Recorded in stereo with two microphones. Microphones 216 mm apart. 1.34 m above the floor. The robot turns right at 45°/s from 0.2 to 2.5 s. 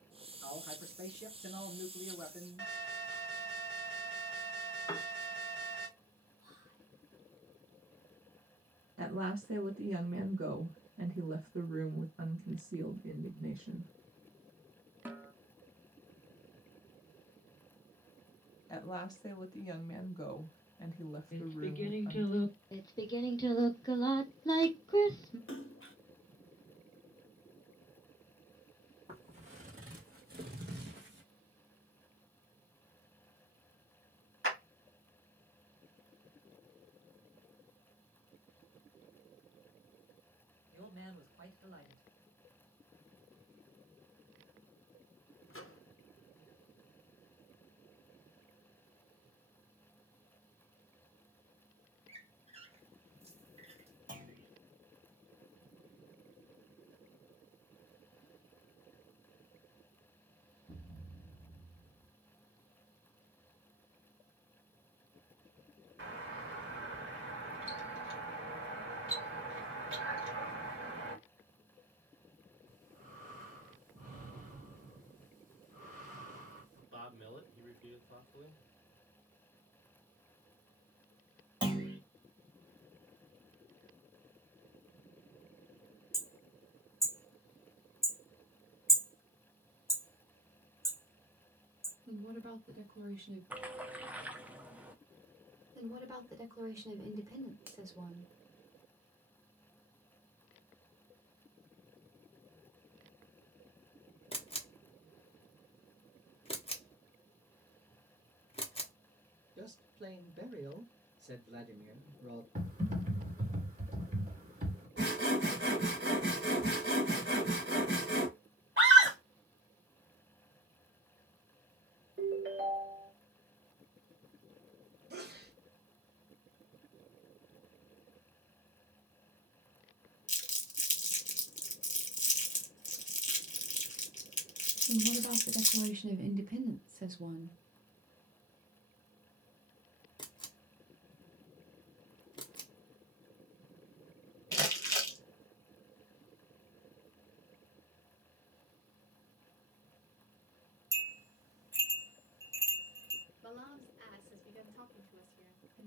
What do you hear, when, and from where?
0.4 s a man speaking: 90° right, 1.6 m; by 2.8 s 5° left, 1.6 m
2.6 s an alarm: 50° right (ahead or behind), 1.7 m
4.9 s a piano: 15° left (ahead or behind), 0.7 m
6.4 s whispering: 15° right (ahead or behind), 1.4 m
9.0 s a woman speaking: 65° right (ahead or behind), 0.9 m
15.1 s a snare drum: 10° right (ahead or behind), 0.7 m
18.7 s a woman speaking: 15° left (ahead or behind), 1.0 m
21.3 s singing: 35° left (ahead or behind), 0.8 m
22.7 s singing: 15° left (ahead or behind), 0.8 m
25.5 s a splash: 60° left (ahead or behind), 0.6 m
29.1 s footsteps: 25° right (ahead or behind), 1.7 m; by 31.2 s 50° right (ahead or behind), 2 m
34.4 s a clap: 60° right (ahead or behind), 2 m
40.7 s a man speaking: 65° right (ahead or behind), 1.6 m
45.5 s a microwave: 65° left (ahead or behind), 0.6 m
52.1 s a squeak: 25° right (ahead or behind), 0.8 m
54.1 s a clunk: 35° right (ahead or behind), 1.4 m
60.7 s a thud: 15° right (ahead or behind), 0.9 m
66.0 s a doorbell: 60° right (ahead or behind), 1.9 m
72.7 s breathing: 35° right (ahead or behind), 1.8 m
76.9 s a man speaking: 65° right (ahead or behind), 2 m
81.6 s a clunk: 20° right (ahead or behind), 1.5 m
86.1 s hammering: 15° left (ahead or behind), 0.7 m
92.1 s a woman speaking: 55° right (ahead or behind), 1.9 m
93.5 s a splash: 5° right (ahead or behind), 0.5 m
95.8 s a woman speaking: 15° right (ahead or behind), 1.5 m
97.7 s a finger snap: 10° right (ahead or behind), 0.7 m
104.3 s a camera shutter: 25° left (ahead or behind), 0.9 m
109.6 s a man speaking: 50° right (ahead or behind), 1.5 m
112.5 s typing on a keyboard: 35° right (ahead or behind), 1.7 m
115.0 s sawing: 55° right (ahead or behind), 2 m
118.8 s a scream: 50° right (ahead or behind), 1.5 m
122.2 s a ringtone: 55° right (ahead or behind), 1.4 m
125.1 s a sneeze: 45° right (ahead or behind), 0.7 m
130.3 s crumpling: 35° left (ahead or behind), 0.9 m
134.9 s a woman speaking: 35° right (ahead or behind), 0.8 m
140.2 s a camera shutter: 20° left (ahead or behind), 0.7 m
144.5 s crumpling: 15° left (ahead or behind), 1.1 m
150.9 s a bell: 15° right (ahead or behind), 0.9 m
153.4 s a woman speaking: 55° right (ahead or behind), 1.7 m